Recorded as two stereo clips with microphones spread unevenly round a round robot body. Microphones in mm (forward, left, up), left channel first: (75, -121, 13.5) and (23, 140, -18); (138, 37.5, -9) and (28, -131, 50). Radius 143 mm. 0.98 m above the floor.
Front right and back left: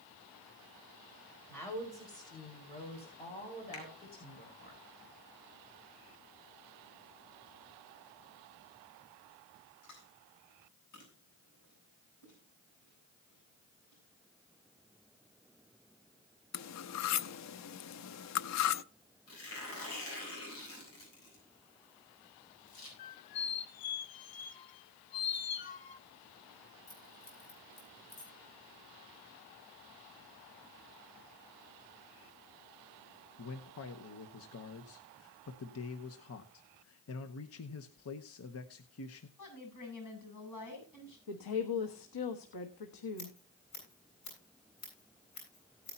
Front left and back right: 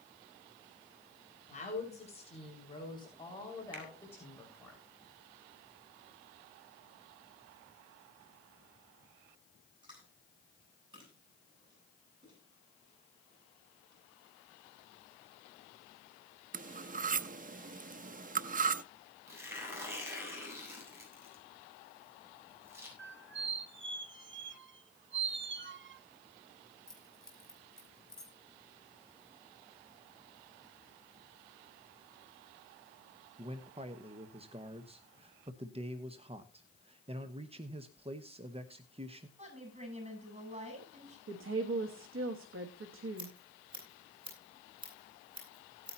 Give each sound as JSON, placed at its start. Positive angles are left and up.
{"t": 1.5, "sound": "a woman speaking", "azimuth_deg": 5, "distance_m": 5.5}
{"t": 3.7, "sound": "a finger snap", "azimuth_deg": -40, "distance_m": 6.0}
{"t": 9.8, "sound": "chewing", "azimuth_deg": -55, "distance_m": 9.5}
{"t": 16.5, "sound": "cutlery clinking", "azimuth_deg": -85, "distance_m": 0.6}
{"t": 19.3, "sound": "tearing paper", "azimuth_deg": -45, "distance_m": 8.0}
{"t": 23.0, "sound": "a squeak", "azimuth_deg": -90, "distance_m": 1.3}
{"t": 26.9, "sound": "keys jangling", "azimuth_deg": -30, "distance_m": 5.0}
{"t": 33.4, "sound": "a man speaking", "azimuth_deg": -55, "distance_m": 1.0}
{"t": 39.4, "sound": "a woman speaking", "azimuth_deg": -65, "distance_m": 8.5}
{"t": 41.3, "sound": "a woman speaking", "azimuth_deg": -100, "distance_m": 1.5}
{"t": 43.2, "sound": "scissors", "azimuth_deg": -55, "distance_m": 9.5}